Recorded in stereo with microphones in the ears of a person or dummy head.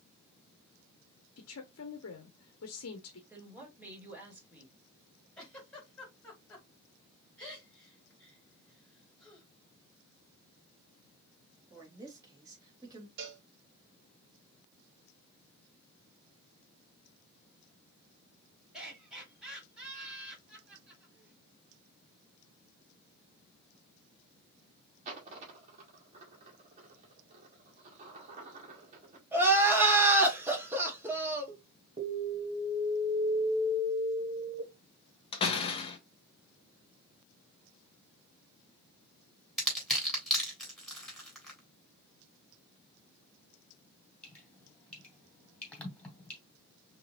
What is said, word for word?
He tripped from the room, which seemed to be... Then what made you ask me? Or in this case, we can...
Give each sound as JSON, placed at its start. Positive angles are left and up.
{"t": 1.4, "sound": "a woman speaking", "side_deg": 80, "distance_m": 1.0}
{"t": 3.3, "sound": "a woman speaking", "side_deg": -10, "distance_m": 3.0}
{"t": 5.4, "sound": "a giggle", "side_deg": 0, "distance_m": 2.5}
{"t": 11.7, "sound": "a woman speaking", "side_deg": -25, "distance_m": 2.5}
{"t": 13.2, "sound": "a cowbell", "side_deg": -65, "distance_m": 1.1}
{"t": 18.7, "sound": "laughter", "side_deg": -5, "distance_m": 3.0}
{"t": 25.1, "sound": "a dropped coin", "side_deg": -45, "distance_m": 2.0}
{"t": 29.3, "sound": "crying", "side_deg": -15, "distance_m": 1.4}
{"t": 32.0, "sound": "an alarm", "side_deg": -35, "distance_m": 1.7}
{"t": 35.3, "sound": "a door slam", "side_deg": 35, "distance_m": 0.9}
{"t": 39.6, "sound": "crushing", "side_deg": 0, "distance_m": 3.5}
{"t": 44.2, "sound": "dripping", "side_deg": 5, "distance_m": 2.5}